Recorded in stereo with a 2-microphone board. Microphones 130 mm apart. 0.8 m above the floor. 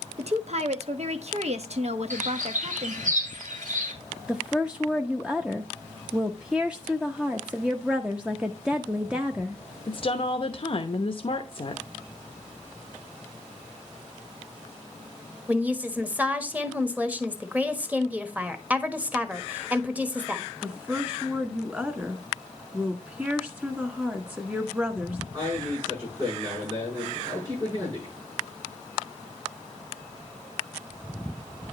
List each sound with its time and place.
0.2 s a woman speaking: 55° right (ahead or behind), 0.9 m
2.1 s a bird: 75° right (ahead or behind), 2.5 m
4.3 s a woman speaking: 10° right (ahead or behind), 0.6 m
9.9 s a woman speaking: 40° left (ahead or behind), 0.8 m
15.5 s a woman speaking: 10° right (ahead or behind), 1.2 m
20.6 s a woman speaking: 15° right (ahead or behind), 1.5 m
25.3 s a man speaking: 35° right (ahead or behind), 7 m